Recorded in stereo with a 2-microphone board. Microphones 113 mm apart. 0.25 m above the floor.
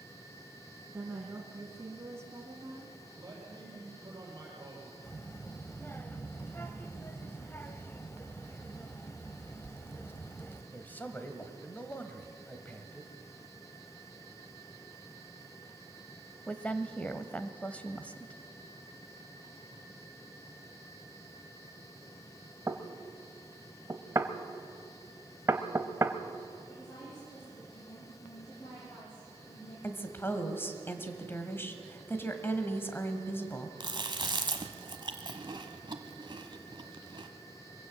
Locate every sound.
0.9 s a woman speaking: 25° right (ahead or behind), 2.5 m
3.2 s a man speaking: 35° right (ahead or behind), 7 m
5.0 s a child speaking: 20° left (ahead or behind), 1.1 m
10.7 s a man speaking: 15° left (ahead or behind), 1.6 m
16.5 s a woman speaking: 10° left (ahead or behind), 1.0 m
22.7 s knocking: 25° right (ahead or behind), 1.0 m
26.7 s a woman speaking: 40° left (ahead or behind), 9.5 m
29.8 s a woman speaking: 20° left (ahead or behind), 1.7 m
33.8 s chewing: 45° right (ahead or behind), 1.3 m